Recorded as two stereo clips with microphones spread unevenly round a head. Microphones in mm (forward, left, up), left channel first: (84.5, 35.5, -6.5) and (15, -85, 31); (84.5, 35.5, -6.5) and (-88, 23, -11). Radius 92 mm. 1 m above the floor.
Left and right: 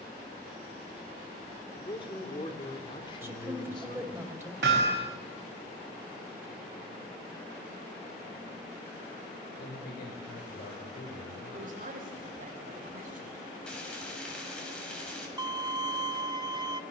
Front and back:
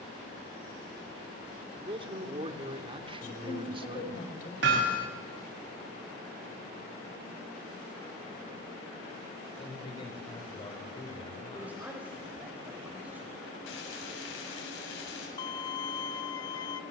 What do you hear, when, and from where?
1.8 s a man speaking: 125° left, 3 m
3.2 s a woman speaking: 45° right, 6 m
4.6 s hammering: 140° right, 6 m
9.6 s a man speaking: 65° left, 4.5 m
11.5 s a man speaking: 95° right, 3.5 m
13.7 s frying: 25° right, 7.5 m
15.4 s a violin: 65° right, 1.1 m